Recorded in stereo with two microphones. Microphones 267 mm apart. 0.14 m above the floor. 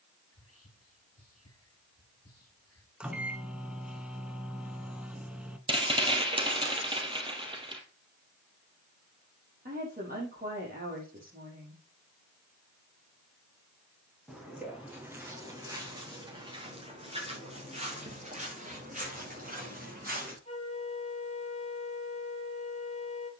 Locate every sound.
0.3 s whispering: 60° left (ahead or behind), 3.5 m
3.0 s a microwave: 5° right (ahead or behind), 0.9 m
5.7 s a rattle: 20° right (ahead or behind), 2 m
9.7 s a woman speaking: 35° right (ahead or behind), 5.5 m
14.3 s footsteps: 5° right (ahead or behind), 4 m; by 20.4 s 35° right (ahead or behind), 6 m
20.4 s a flute: 25° left (ahead or behind), 1.8 m